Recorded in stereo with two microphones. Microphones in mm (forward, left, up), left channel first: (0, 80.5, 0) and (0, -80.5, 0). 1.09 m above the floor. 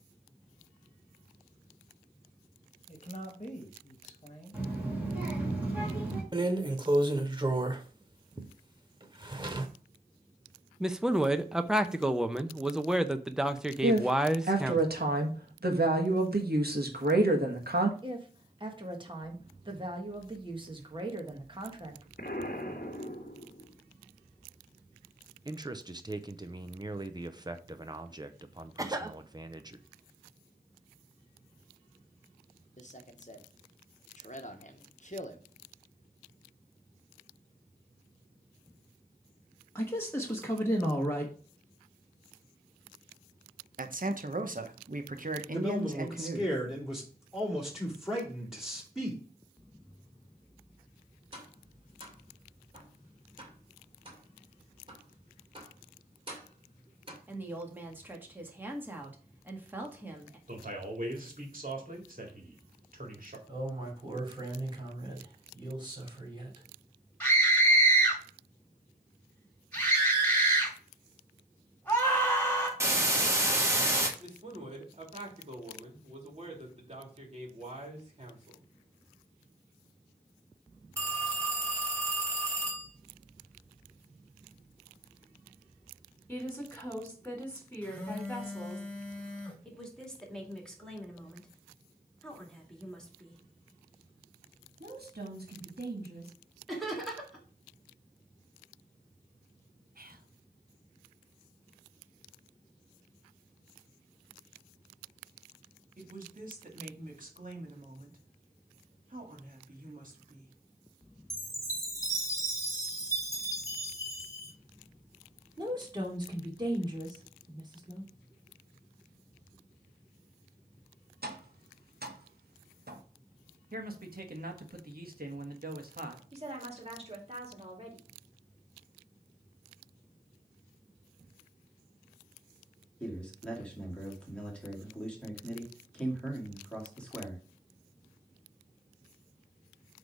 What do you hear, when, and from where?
2.9 s a man speaking: 35° left (ahead or behind), 1.5 m
4.5 s a child speaking: 10° right (ahead or behind), 1.6 m
6.3 s a drawer: 30° right (ahead or behind), 0.8 m
10.8 s a man speaking: 5° right (ahead or behind), 0.6 m
13.8 s a woman speaking: 75° right (ahead or behind), 1.4 m
18.0 s a woman speaking: 30° right (ahead or behind), 1.4 m
22.2 s an explosion: 65° left (ahead or behind), 1.0 m
25.4 s a man speaking: 25° right (ahead or behind), 0.6 m
28.8 s a cough: 20° right (ahead or behind), 0.6 m
32.8 s a man speaking: 50° left (ahead or behind), 1.1 m
39.8 s a man speaking: 15° left (ahead or behind), 1.2 m
43.8 s a man speaking: 60° right (ahead or behind), 0.9 m
45.5 s a man speaking: 5° right (ahead or behind), 2.5 m
51.3 s tapping: 35° right (ahead or behind), 2.5 m
57.3 s a woman speaking: 10° right (ahead or behind), 1.8 m
60.5 s a man speaking: 60° right (ahead or behind), 2 m
63.5 s a man speaking: 30° right (ahead or behind), 3 m
67.2 s a scream: 10° left (ahead or behind), 3.5 m
72.8 s a hiss: 15° right (ahead or behind), 1.7 m
74.2 s a man speaking: 40° right (ahead or behind), 2.5 m
81.0 s a phone ringing: 15° right (ahead or behind), 3.5 m
86.3 s a woman speaking: 10° left (ahead or behind), 3.5 m
87.8 s a phone buzzing: 10° left (ahead or behind), 2.5 m
89.7 s a woman speaking: 5° left (ahead or behind), 2.5 m
94.8 s a woman speaking: 75° right (ahead or behind), 2.0 m
96.7 s laughter: centre (ahead or behind), 1.8 m
100.0 s whispering: 65° right (ahead or behind), 1.0 m
106.0 s a woman speaking: 55° right (ahead or behind), 2 m
111.3 s a chime: 20° left (ahead or behind), 1.3 m
115.6 s a woman speaking: 25° right (ahead or behind), 2.5 m
121.2 s tapping: 75° right (ahead or behind), 1.0 m
123.7 s a man speaking: 65° right (ahead or behind), 1.4 m
126.3 s a woman speaking: 40° right (ahead or behind), 2.5 m
133.0 s a man speaking: 5° left (ahead or behind), 2.5 m